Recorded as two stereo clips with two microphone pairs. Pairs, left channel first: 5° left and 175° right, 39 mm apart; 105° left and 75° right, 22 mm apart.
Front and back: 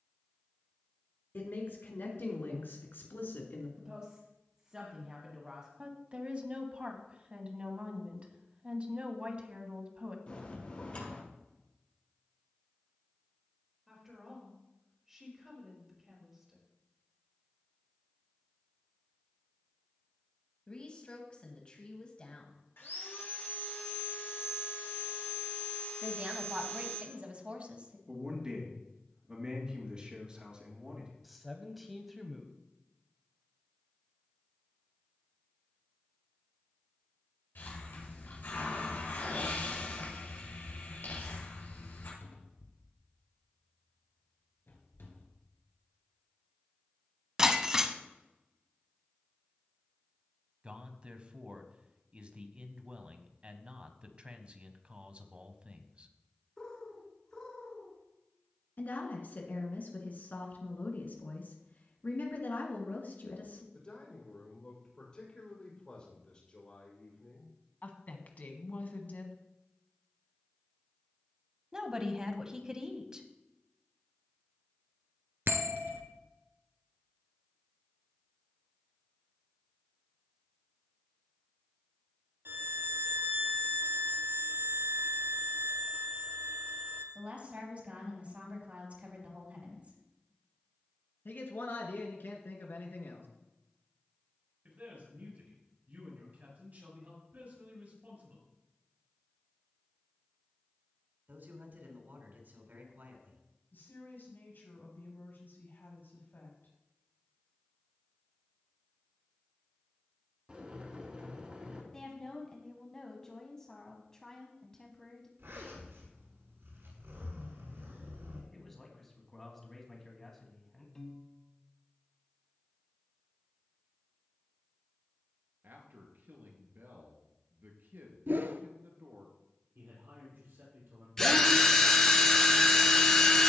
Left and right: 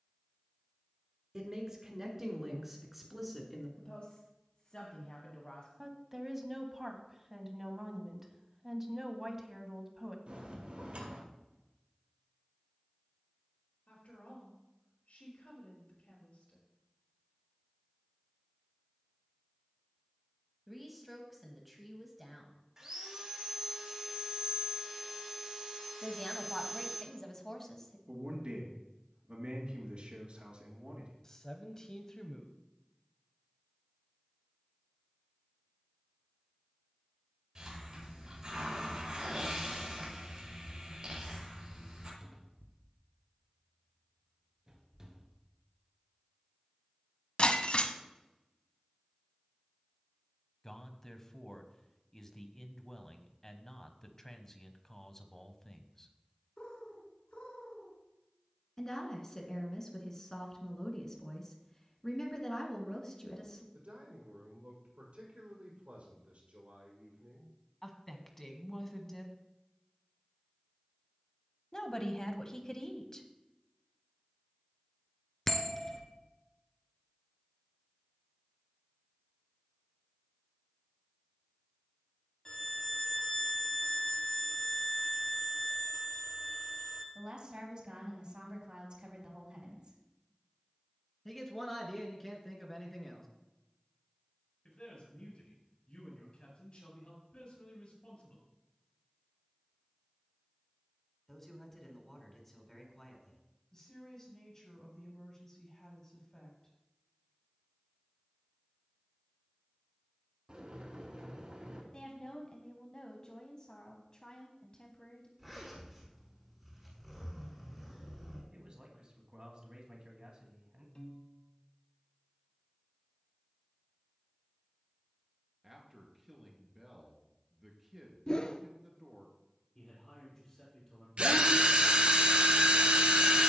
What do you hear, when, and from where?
1.3 s a man speaking: 15° right, 3.5 m; by 3.7 s 15° left, 3 m
3.8 s a woman speaking: 120° left, 1.7 m
5.8 s a woman speaking: 145° right, 1.7 m
10.3 s a bell: 50° right, 4 m
13.9 s a woman speaking: 105° left, 5.5 m
20.7 s a woman speaking: straight ahead, 1.4 m
22.8 s sawing: 15° right, 2.5 m
26.0 s a woman speaking: 160° left, 1.5 m
28.1 s a man speaking: 110° right, 3.5 m
31.2 s a man speaking: 105° left, 0.9 m
37.5 s a hiss: 20° right, 5 m
42.2 s a cupboard door: 15° right, 2 m
47.4 s breaking glass: 115° left, 0.8 m
50.6 s a man speaking: 155° left, 1.1 m
56.6 s a bird: 75° left, 3 m
58.8 s a woman speaking: 35° left, 2.5 m
63.7 s a man speaking: 60° right, 5.5 m
67.8 s a woman speaking: 25° left, 1.6 m
71.7 s a woman speaking: 135° left, 1.3 m
75.5 s a bell: 175° left, 1.4 m
82.5 s a violin: 170° left, 1.1 m
87.2 s a woman speaking: 125° right, 4 m
91.2 s a man speaking: 20° left, 2.5 m
94.7 s a man speaking: 140° left, 6 m
101.3 s a man speaking: 175° left, 3 m
103.7 s a woman speaking: 35° left, 6 m
110.5 s boiling: 115° right, 3 m
111.9 s a woman speaking: 75° left, 1.3 m
115.4 s a zipper: 165° right, 5.5 m
118.5 s a man speaking: 75° right, 1.7 m
121.0 s a piano: 70° left, 1.8 m
125.6 s a man speaking: 160° right, 3 m
128.3 s a whoosh: 155° left, 0.7 m
129.8 s a man speaking: 170° left, 5.5 m
131.2 s a drill: 70° right, 1.9 m